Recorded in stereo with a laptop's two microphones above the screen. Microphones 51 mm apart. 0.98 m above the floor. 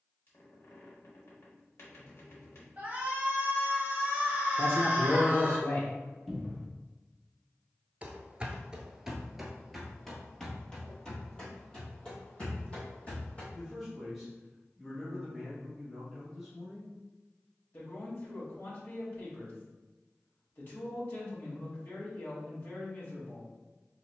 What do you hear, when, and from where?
0.3 s a squeak: 65° left (ahead or behind), 1.4 m
2.8 s a shout: 35° right (ahead or behind), 1.2 m
4.6 s a man speaking: 45° left (ahead or behind), 0.7 m
6.3 s a cupboard door: 5° left (ahead or behind), 0.8 m
8.0 s running footsteps: 25° right (ahead or behind), 1.0 m; by 13.4 s 25° left (ahead or behind), 2.5 m
13.5 s a man speaking: centre (ahead or behind), 1.1 m
17.7 s a man speaking: 45° left (ahead or behind), 1.3 m